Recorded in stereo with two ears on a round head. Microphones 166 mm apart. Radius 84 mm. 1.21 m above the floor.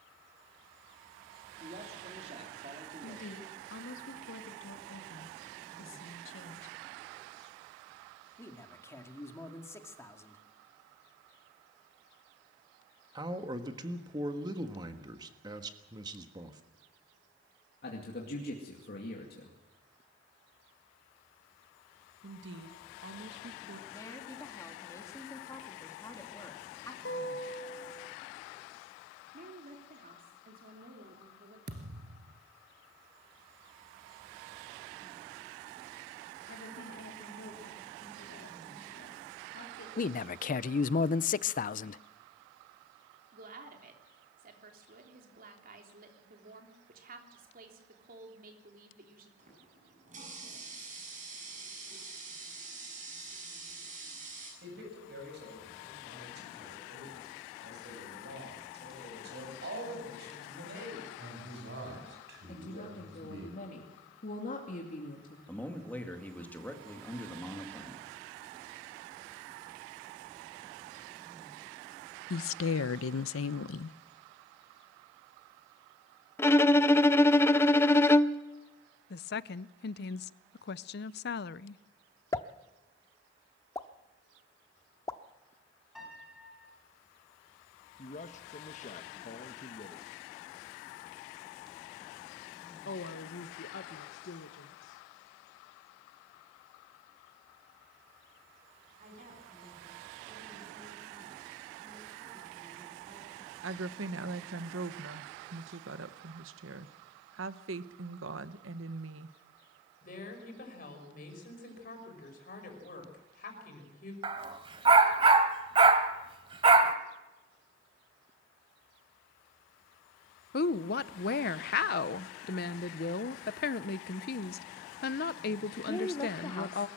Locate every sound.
1.6 s a man speaking: 35° right (ahead or behind), 3.5 m
3.0 s a woman speaking: 80° left, 2 m
8.4 s a man speaking: 15° left (ahead or behind), 2 m
13.2 s a man speaking: 20° right (ahead or behind), 1.5 m
17.8 s a man speaking: 60° left (ahead or behind), 2.5 m
22.2 s a woman speaking: 70° right (ahead or behind), 1.7 m
23.9 s a woman speaking: 15° left (ahead or behind), 2.5 m
27.1 s a guitar: 65° left (ahead or behind), 4 m
29.3 s a woman speaking: 50° right (ahead or behind), 2.5 m
31.7 s a thud: 55° right (ahead or behind), 2 m
36.5 s a woman speaking: 80° left, 3.5 m
40.0 s a man speaking: 45° left (ahead or behind), 0.5 m
43.3 s a woman speaking: 50° right (ahead or behind), 3.5 m
49.4 s a running tap: 45° right (ahead or behind), 7.5 m
54.6 s a man speaking: 65° right (ahead or behind), 8 m
61.2 s a man speaking: 65° right (ahead or behind), 8.5 m
62.5 s a woman speaking: 45° left (ahead or behind), 2.5 m
65.5 s a man speaking: 10° left (ahead or behind), 2.5 m
72.3 s a woman speaking: 80° left, 0.6 m
76.4 s a violin: 10° left (ahead or behind), 0.5 m
79.1 s a woman speaking: 60° left (ahead or behind), 0.5 m
82.3 s a pop: 15° left (ahead or behind), 0.8 m
86.0 s a piano: centre (ahead or behind), 7.5 m
88.0 s a man speaking: 40° left (ahead or behind), 0.9 m
92.8 s a woman speaking: 80° left, 1.0 m
99.0 s a woman speaking: 40° right (ahead or behind), 8 m
103.6 s a woman speaking: 75° right (ahead or behind), 1.0 m
110.0 s a woman speaking: 45° left (ahead or behind), 5.5 m
114.2 s a dog barking: 30° right (ahead or behind), 1.5 m
120.5 s a woman speaking: 55° left (ahead or behind), 0.7 m
125.9 s a woman speaking: 25° left (ahead or behind), 1.0 m